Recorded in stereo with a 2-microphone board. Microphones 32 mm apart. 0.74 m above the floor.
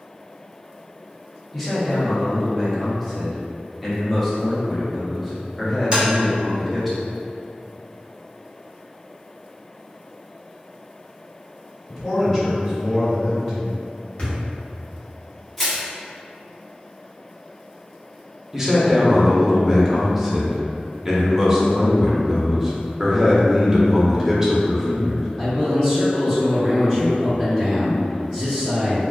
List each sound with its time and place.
1.5 s a man speaking: centre (ahead or behind), 0.8 m
5.9 s tapping: 25° right (ahead or behind), 1.1 m
11.9 s a man speaking: centre (ahead or behind), 1.7 m
14.2 s a thud: 40° left (ahead or behind), 0.9 m
15.6 s crushing: centre (ahead or behind), 1.2 m
18.5 s a man speaking: 20° right (ahead or behind), 0.5 m
25.4 s a man speaking: 5° right (ahead or behind), 2.0 m